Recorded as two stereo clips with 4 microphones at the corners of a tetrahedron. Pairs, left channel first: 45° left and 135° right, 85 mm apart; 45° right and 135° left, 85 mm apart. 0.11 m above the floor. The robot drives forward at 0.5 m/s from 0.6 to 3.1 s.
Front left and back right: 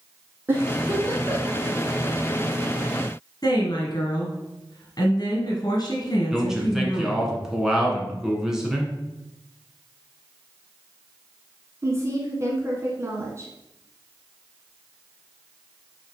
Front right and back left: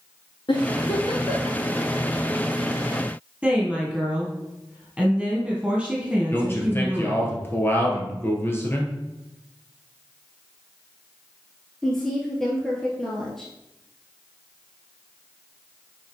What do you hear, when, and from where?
0.5 s a giggle: 70° right, 1.9 m; by 1.6 s 85° right, 1.8 m
3.4 s a woman speaking: 60° left, 2.0 m
6.3 s a man speaking: 60° right, 1.6 m
11.8 s a woman speaking: 130° right, 1.2 m